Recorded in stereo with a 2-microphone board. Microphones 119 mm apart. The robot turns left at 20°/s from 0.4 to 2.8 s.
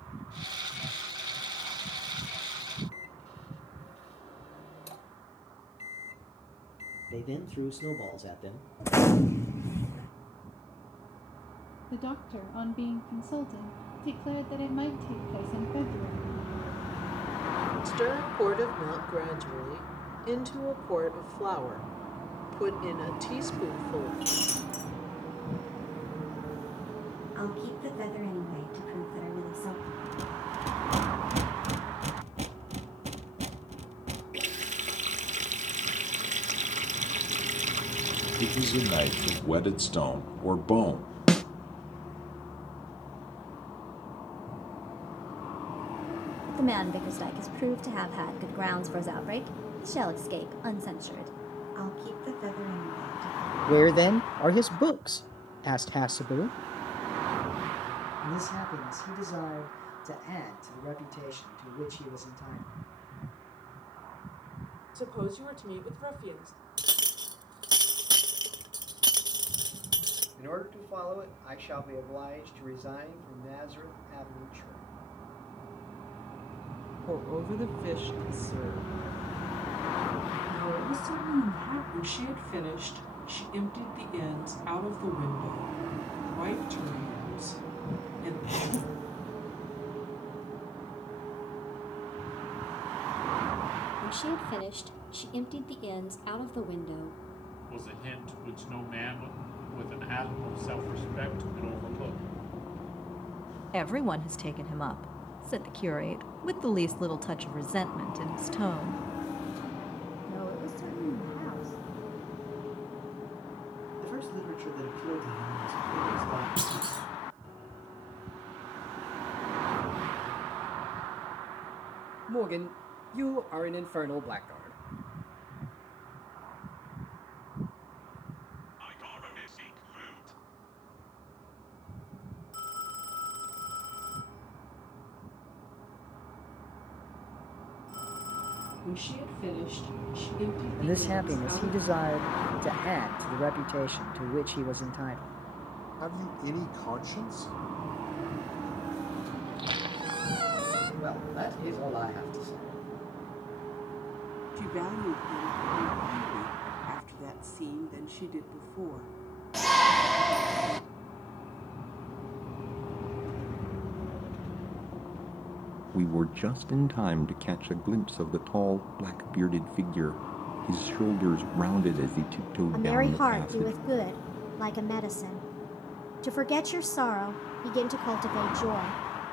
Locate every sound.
2.9 s a microwave: 55° left (ahead or behind), 2.5 m
7.1 s a man speaking: 60° left (ahead or behind), 1.9 m
8.8 s a gunshot: 20° left (ahead or behind), 0.6 m
11.9 s a woman speaking: 45° left (ahead or behind), 1.0 m
17.9 s a woman speaking: 5° left (ahead or behind), 1.7 m
24.2 s breaking glass: 55° left (ahead or behind), 3 m
27.4 s a woman speaking: 10° right (ahead or behind), 9 m
29.8 s a rattle: 60° right (ahead or behind), 0.7 m
34.3 s a running tap: 75° right (ahead or behind), 0.7 m
38.4 s a man speaking: 45° left (ahead or behind), 1.4 m
41.3 s a snare drum: 5° left (ahead or behind), 0.7 m
46.5 s a woman speaking: 20° right (ahead or behind), 1.5 m
51.8 s a woman speaking: 20° right (ahead or behind), 9 m
53.7 s a man speaking: 35° left (ahead or behind), 0.5 m
58.2 s a man speaking: 25° left (ahead or behind), 6 m
65.0 s a woman speaking: 35° right (ahead or behind), 2.5 m
66.8 s a clink: 35° right (ahead or behind), 0.7 m
70.4 s a man speaking: 10° right (ahead or behind), 4 m
77.1 s a woman speaking: 15° right (ahead or behind), 0.9 m
80.5 s a woman speaking: 30° right (ahead or behind), 8.5 m
81.9 s a woman speaking: 15° right (ahead or behind), 6 m
88.4 s a zipper: 70° left (ahead or behind), 3 m
94.0 s a woman speaking: 45° left (ahead or behind), 1.6 m
97.7 s a man speaking: 10° left (ahead or behind), 4 m
103.7 s a woman speaking: 10° left (ahead or behind), 0.7 m
110.3 s a woman speaking: 30° left (ahead or behind), 1.1 m
114.0 s a man speaking: 15° right (ahead or behind), 8 m
116.6 s a clunk: 35° right (ahead or behind), 5.5 m
122.3 s a man speaking: 20° right (ahead or behind), 1.2 m
128.8 s whispering: 5° left (ahead or behind), 1.1 m
132.5 s a phone ringing: 35° left (ahead or behind), 5.5 m
138.8 s a woman speaking: 10° left (ahead or behind), 7.5 m
140.8 s a man speaking: 15° right (ahead or behind), 0.5 m
146.0 s a man speaking: 30° left (ahead or behind), 1.8 m
149.4 s a squeak: 40° right (ahead or behind), 0.6 m
151.0 s a man speaking: 20° right (ahead or behind), 9 m
154.6 s a woman speaking: 20° right (ahead or behind), 1.6 m
159.5 s a shout: centre (ahead or behind), 1.2 m
165.9 s a man speaking: 15° right (ahead or behind), 0.5 m
172.7 s a woman speaking: 25° left (ahead or behind), 0.6 m